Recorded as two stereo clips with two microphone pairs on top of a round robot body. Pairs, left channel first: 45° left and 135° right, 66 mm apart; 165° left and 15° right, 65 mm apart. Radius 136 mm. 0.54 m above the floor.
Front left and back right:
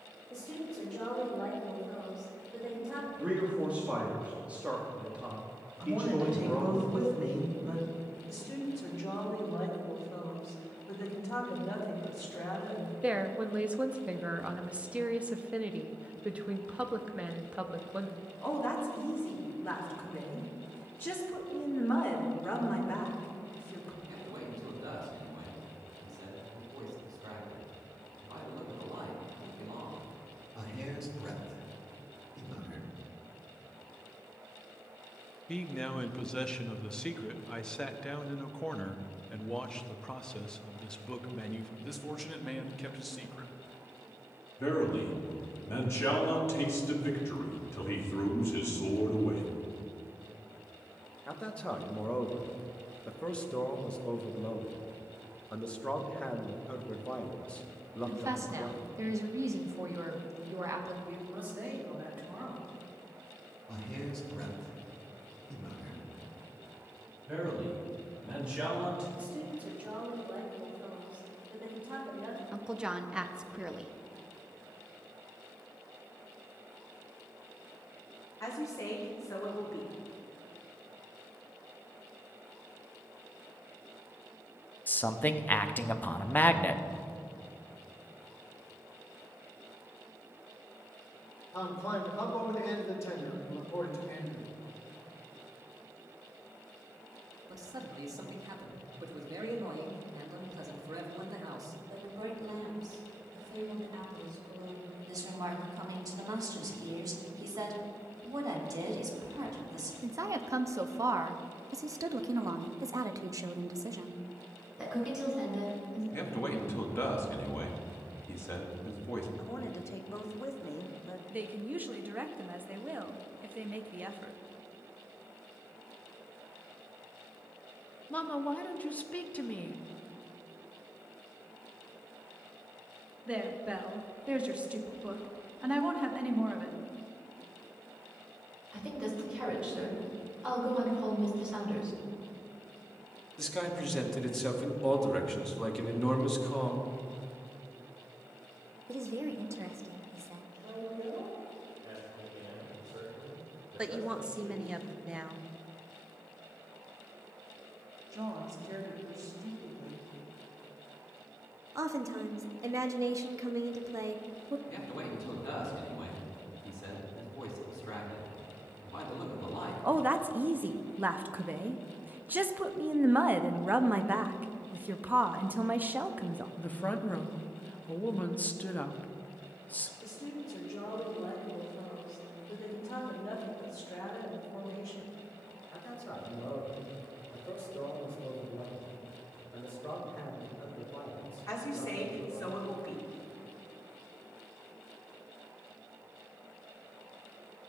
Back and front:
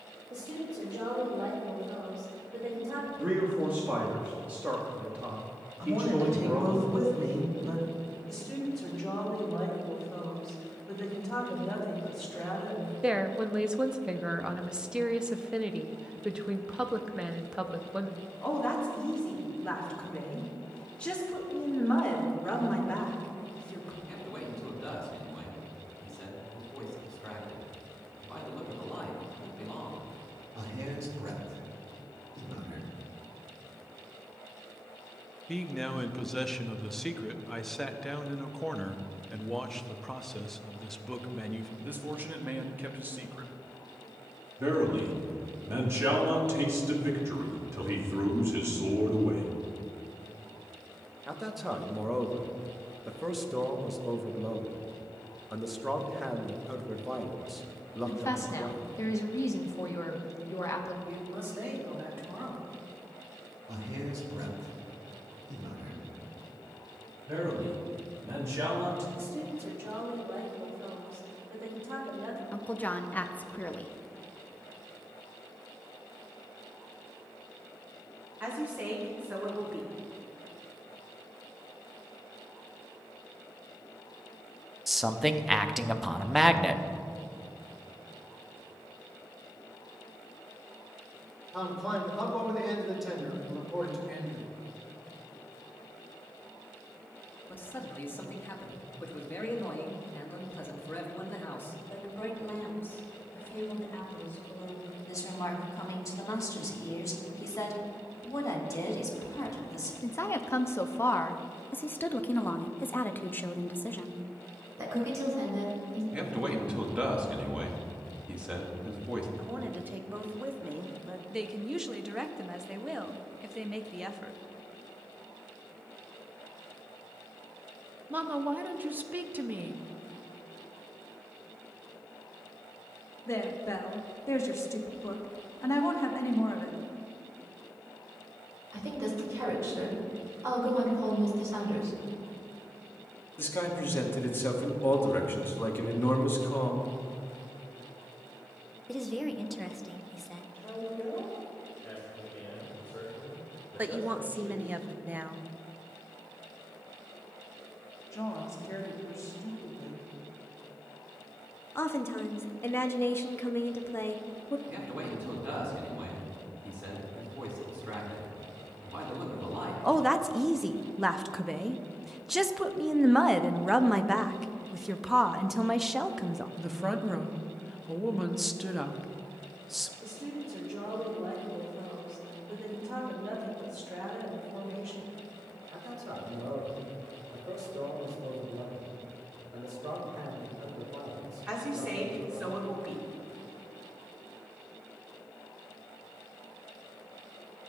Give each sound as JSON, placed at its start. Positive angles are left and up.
{"t": 0.3, "sound": "a woman speaking", "azimuth_deg": -20, "distance_m": 2.5}
{"t": 3.2, "sound": "a man speaking", "azimuth_deg": -55, "distance_m": 1.5}
{"t": 5.8, "sound": "a woman speaking", "azimuth_deg": -55, "distance_m": 3.0}
{"t": 8.3, "sound": "a woman speaking", "azimuth_deg": 75, "distance_m": 3.0}
{"t": 13.0, "sound": "a woman speaking", "azimuth_deg": -55, "distance_m": 0.8}
{"t": 18.4, "sound": "a woman speaking", "azimuth_deg": 85, "distance_m": 2.5}
{"t": 24.1, "sound": "a man speaking", "azimuth_deg": -110, "distance_m": 3.5}
{"t": 30.6, "sound": "a man speaking", "azimuth_deg": -45, "distance_m": 2.0}
{"t": 35.5, "sound": "a man speaking", "azimuth_deg": 70, "distance_m": 0.8}
{"t": 41.8, "sound": "a man speaking", "azimuth_deg": -20, "distance_m": 1.0}
{"t": 44.6, "sound": "a man speaking", "azimuth_deg": 20, "distance_m": 2.0}
{"t": 51.3, "sound": "a man speaking", "azimuth_deg": 55, "distance_m": 1.1}
{"t": 58.1, "sound": "a woman speaking", "azimuth_deg": -175, "distance_m": 1.2}
{"t": 61.0, "sound": "a man speaking", "azimuth_deg": -70, "distance_m": 2.5}
{"t": 63.7, "sound": "a man speaking", "azimuth_deg": -30, "distance_m": 3.0}
{"t": 67.3, "sound": "a man speaking", "azimuth_deg": -60, "distance_m": 3.5}
{"t": 69.2, "sound": "a woman speaking", "azimuth_deg": -65, "distance_m": 2.5}
{"t": 72.5, "sound": "a woman speaking", "azimuth_deg": 120, "distance_m": 0.8}
{"t": 78.4, "sound": "a woman speaking", "azimuth_deg": 40, "distance_m": 1.4}
{"t": 84.9, "sound": "a man speaking", "azimuth_deg": 60, "distance_m": 0.8}
{"t": 91.5, "sound": "a man speaking", "azimuth_deg": 65, "distance_m": 3.0}
{"t": 97.5, "sound": "a man speaking", "azimuth_deg": -145, "distance_m": 1.6}
{"t": 101.9, "sound": "a woman speaking", "azimuth_deg": -135, "distance_m": 2.5}
{"t": 105.0, "sound": "a woman speaking", "azimuth_deg": -160, "distance_m": 1.8}
{"t": 110.0, "sound": "a woman speaking", "azimuth_deg": -165, "distance_m": 0.7}
{"t": 111.7, "sound": "a woman speaking", "azimuth_deg": -145, "distance_m": 0.7}
{"t": 114.8, "sound": "a woman speaking", "azimuth_deg": -55, "distance_m": 3.5}
{"t": 116.1, "sound": "a man speaking", "azimuth_deg": 45, "distance_m": 1.7}
{"t": 119.4, "sound": "a woman speaking", "azimuth_deg": 35, "distance_m": 1.0}
{"t": 121.3, "sound": "a woman speaking", "azimuth_deg": -70, "distance_m": 0.8}
{"t": 128.1, "sound": "a woman speaking", "azimuth_deg": 20, "distance_m": 0.8}
{"t": 133.3, "sound": "a woman speaking", "azimuth_deg": 140, "distance_m": 1.3}
{"t": 138.7, "sound": "a woman speaking", "azimuth_deg": -60, "distance_m": 2.5}
{"t": 143.4, "sound": "a man speaking", "azimuth_deg": 110, "distance_m": 1.5}
{"t": 148.9, "sound": "a woman speaking", "azimuth_deg": -100, "distance_m": 0.9}
{"t": 150.5, "sound": "a man speaking", "azimuth_deg": -135, "distance_m": 1.9}
{"t": 153.8, "sound": "a woman speaking", "azimuth_deg": -45, "distance_m": 0.7}
{"t": 158.1, "sound": "a woman speaking", "azimuth_deg": -165, "distance_m": 1.5}
{"t": 161.8, "sound": "a woman speaking", "azimuth_deg": -160, "distance_m": 0.8}
{"t": 164.7, "sound": "a man speaking", "azimuth_deg": 35, "distance_m": 3.5}
{"t": 169.8, "sound": "a woman speaking", "azimuth_deg": -75, "distance_m": 0.7}
{"t": 176.6, "sound": "a woman speaking", "azimuth_deg": 60, "distance_m": 0.8}
{"t": 180.0, "sound": "a woman speaking", "azimuth_deg": 30, "distance_m": 2.5}
{"t": 185.7, "sound": "a man speaking", "azimuth_deg": -15, "distance_m": 3.5}
{"t": 191.5, "sound": "a woman speaking", "azimuth_deg": 55, "distance_m": 3.0}